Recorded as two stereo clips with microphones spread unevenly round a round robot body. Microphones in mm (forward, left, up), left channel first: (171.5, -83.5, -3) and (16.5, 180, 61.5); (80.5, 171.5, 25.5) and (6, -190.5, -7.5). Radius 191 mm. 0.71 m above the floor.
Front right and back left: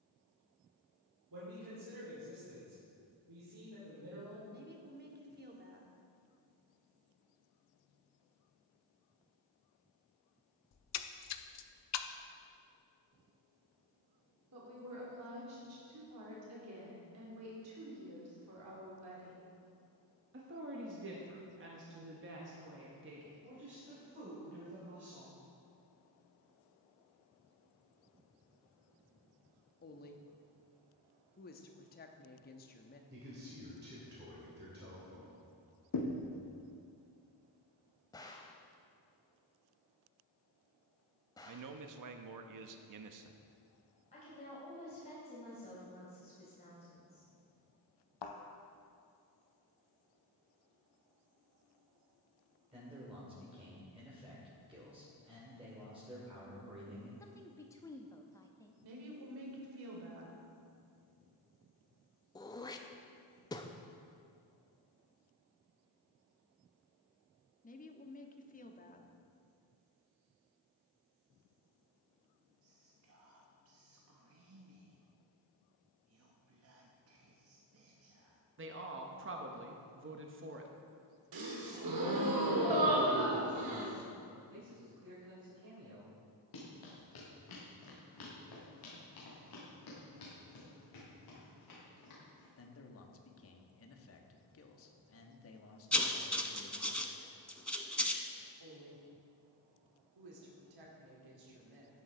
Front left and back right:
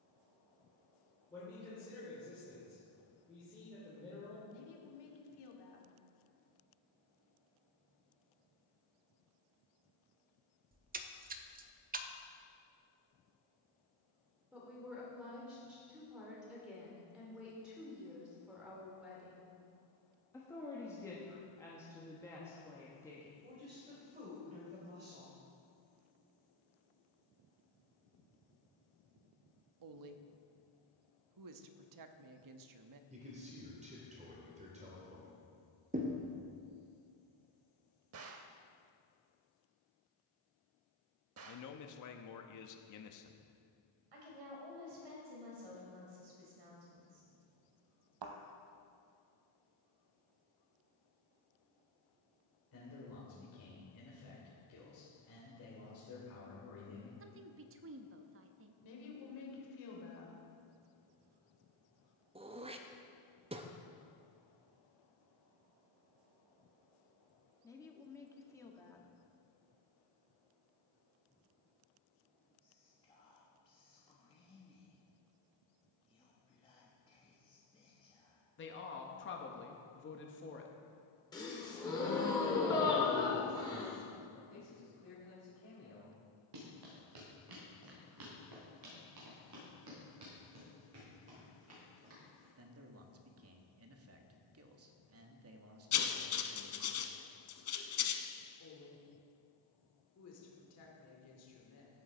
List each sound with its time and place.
1.3 s a man speaking: 160° left, 3 m
4.5 s a woman speaking: 60° left, 2.5 m
10.7 s a splash: 35° right, 0.7 m
14.5 s a woman speaking: 175° left, 2.5 m
20.3 s a woman speaking: 165° left, 1.3 m
23.4 s a woman speaking: 175° right, 2.5 m
29.8 s a woman speaking: 105° right, 0.8 m
33.1 s a man speaking: 175° right, 3 m
35.9 s a thud: 30° right, 2 m
38.1 s a gunshot: 150° right, 0.5 m
41.5 s a man speaking: 110° left, 0.8 m
44.1 s a woman speaking: 130° right, 3 m
48.2 s a thud: 75° right, 1.5 m
52.7 s a man speaking: 45° left, 3 m
57.2 s a woman speaking: 120° right, 0.7 m
58.8 s a woman speaking: 125° left, 2.5 m
62.4 s throat clearing: 65° right, 0.7 m
67.6 s a woman speaking: 5° right, 1.4 m
72.6 s whispering: 155° left, 1.0 m
78.6 s a man speaking: 105° left, 1.1 m
81.3 s a gasp: 160° left, 1.4 m
84.3 s a man speaking: 110° left, 3.5 m
86.5 s running footsteps: 75° right, 4.5 m; by 92.5 s 45° right, 8 m
92.6 s a man speaking: 65° right, 1.2 m
95.9 s writing: 35° left, 1.1 m
98.6 s a woman speaking: 130° left, 2 m